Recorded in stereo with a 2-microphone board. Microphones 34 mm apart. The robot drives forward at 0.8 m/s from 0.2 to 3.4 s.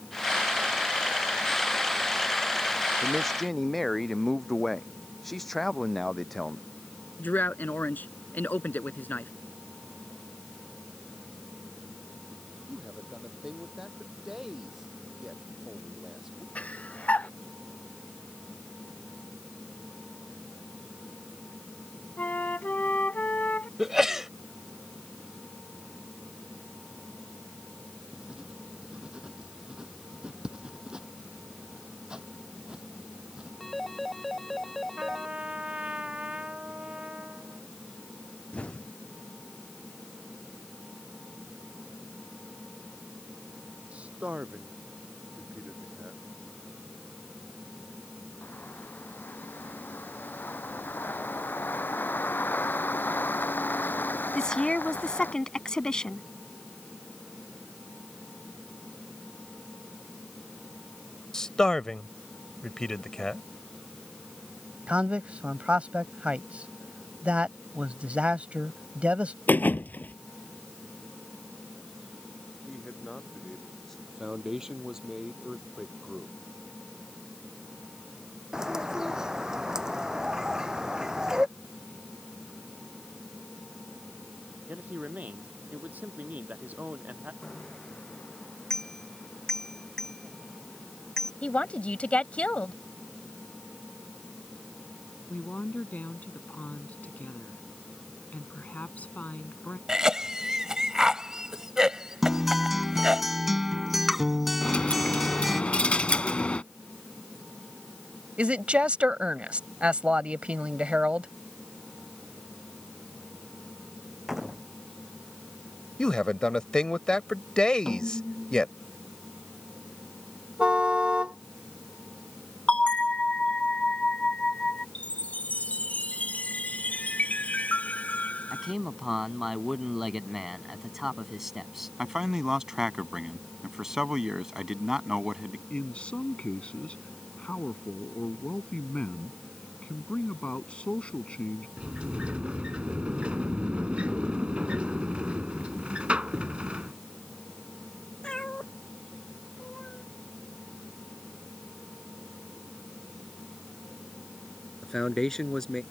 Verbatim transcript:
And Miss Jenny married and moved away. She's traveling now, they tell me. Drew out an orange and opened it with his knife. You haven't done a thing with that for days. Yet only last week. Starving, repeated the cat. This year was the second exhibition. Starving, repeated the cat. Convicts on Prospect Heights. That was disaster, devastation. He had not been able to. Foundation was made, earthquake grew. Yet if he remained, it would simply mean that his own and He wanted you to get killed. We wander down to the pond together, and perhaps find breakfast. Is it jest or earnest? Asked Lottie, appealing to Harold. You haven't done a thing with that for days yet. I came upon my wooden-legged man at the top of his steps. I finally lost track of Brigham, and for several years I did not know what had become. In some cases, powerful or wealthy men can bring about social change. The foundation was made.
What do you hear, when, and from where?
3.0 s a man speaking: 5° left (ahead or behind)
7.2 s a man speaking: 65° left (ahead or behind)
12.7 s a man speaking: 15° right (ahead or behind)
16.6 s breathing: 45° left (ahead or behind)
22.2 s a flute: 60° left (ahead or behind)
23.8 s a sneeze: 15° right (ahead or behind)
28.1 s writing: 25° right (ahead or behind)
33.6 s a phone ringing: 5° left (ahead or behind)
35.0 s a trumpet: 30° right (ahead or behind)
38.5 s an explosion: 40° left (ahead or behind)
43.9 s a man speaking: 40° right (ahead or behind)
48.4 s a bird: 75° left (ahead or behind)
54.4 s a woman speaking: 25° left (ahead or behind)
61.3 s a man speaking: 20° left (ahead or behind)
64.9 s a man speaking: 40° right (ahead or behind)
69.5 s a thud: 60° left (ahead or behind)
72.7 s a man speaking: 10° left (ahead or behind)
74.1 s a man speaking: 15° right (ahead or behind)
78.5 s a bird: 20° right (ahead or behind)
84.7 s a man speaking: 55° right (ahead or behind)
87.4 s a bicycle bell: 15° left (ahead or behind)
91.4 s a woman speaking: 40° left (ahead or behind)
95.3 s a woman speaking: 50° left (ahead or behind)
99.9 s a cough: 20° right (ahead or behind)
102.2 s a guitar: 5° right (ahead or behind)
104.6 s a dropped coin: 40° left (ahead or behind)
108.4 s a woman speaking: 40° right (ahead or behind)
114.3 s a door slam: 5° right (ahead or behind)
116.0 s a man speaking: 25° left (ahead or behind)
117.9 s a snare drum: 10° left (ahead or behind)
120.6 s a car horn: 30° right (ahead or behind)
122.7 s a bell: 35° left (ahead or behind)
125.0 s a chime: 45° left (ahead or behind)
128.5 s a man speaking: 10° right (ahead or behind)
132.0 s a man speaking: 15° right (ahead or behind)
135.7 s a man speaking: 35° left (ahead or behind)
141.8 s a sliding door: 40° right (ahead or behind)
148.2 s a cat meowing: 25° left (ahead or behind)
154.8 s a man speaking: 15° left (ahead or behind)